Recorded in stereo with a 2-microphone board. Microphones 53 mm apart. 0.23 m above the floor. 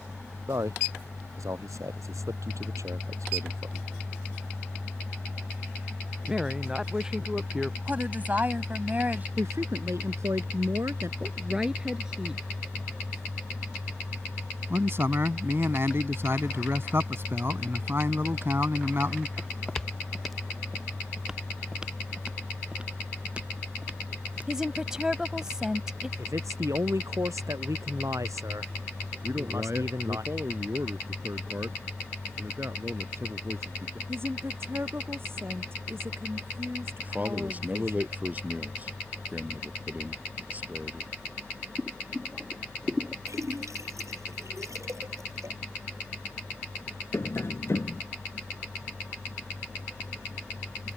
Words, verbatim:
Sorry, was all he said as he slipped into the chair that stood in front of him. Mary, not wishing to appear... What a desire for marriage! He frequently employed more than what right had he. One summer, me and Andy decided to rest up a spell in a fine little town in the mountains. His imperturbable scent... If, if it's the only course that we can lie, sir... We don't lie, even we're lie. following the orders, the third part. And at that moment, several voices began. His imperturbable scent is a confused... Father was never late for his meals. Grandmother put in asparagus.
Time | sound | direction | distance
0.5 | a man speaking | 75° right (ahead or behind) | ?
6.3 | a man speaking | 15° right (ahead or behind) | ?
7.8 | a woman speaking | 35° right (ahead or behind) | ?
9.4 | a woman speaking | 65° right (ahead or behind) | ?
11.2 | a woman speaking | 15° right (ahead or behind) | ?
14.7 | a man speaking | 50° right (ahead or behind) | ?
19.4 | footsteps | 15° left (ahead or behind) | ?
24.5 | a woman speaking | 10° right (ahead or behind) | ?
26.2 | a man speaking | 80° right | ?
29.2 | a man speaking | 60° right (ahead or behind) | ?
34.1 | a woman speaking | 50° right (ahead or behind) | ?
37.0 | a man speaking | 35° right (ahead or behind) | ?
41.8 | boiling | 10° right (ahead or behind) | ?
43.3 | a splash | 75° right (ahead or behind) | ?
47.1 | tapping | 55° left (ahead or behind) | ?